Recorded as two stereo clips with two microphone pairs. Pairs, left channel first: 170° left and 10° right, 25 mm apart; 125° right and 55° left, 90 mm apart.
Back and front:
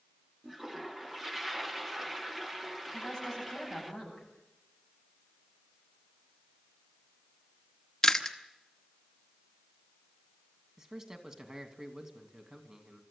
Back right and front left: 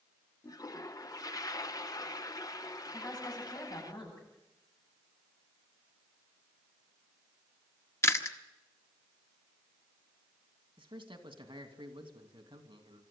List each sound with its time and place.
0.4 s a toilet flushing: 90° right, 0.8 m
2.9 s a woman speaking: 85° right, 8.5 m
8.0 s chewing: 130° right, 1.3 m
10.8 s a man speaking: 45° left, 2.5 m